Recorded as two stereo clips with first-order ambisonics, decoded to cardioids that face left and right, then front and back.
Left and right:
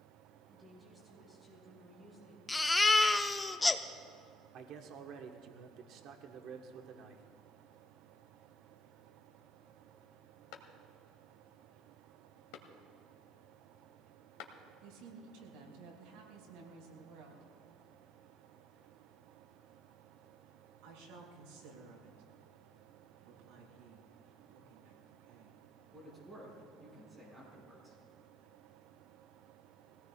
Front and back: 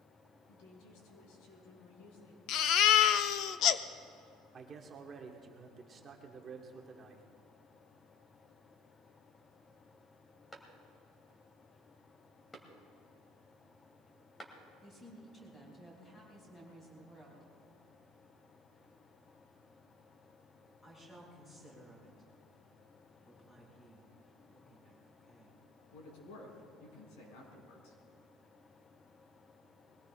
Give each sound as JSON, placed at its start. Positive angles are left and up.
{"t": 0.5, "sound": "a woman speaking", "azimuth_deg": -10, "distance_m": 4.5}
{"t": 2.5, "sound": "a baby crying", "azimuth_deg": 15, "distance_m": 0.5}
{"t": 4.5, "sound": "a man speaking", "azimuth_deg": -120, "distance_m": 1.4}
{"t": 10.5, "sound": "a clap", "azimuth_deg": 80, "distance_m": 1.9}
{"t": 14.8, "sound": "a woman speaking", "azimuth_deg": -75, "distance_m": 4.5}
{"t": 20.8, "sound": "a woman speaking", "azimuth_deg": -75, "distance_m": 6.0}
{"t": 25.9, "sound": "a man speaking", "azimuth_deg": -10, "distance_m": 5.5}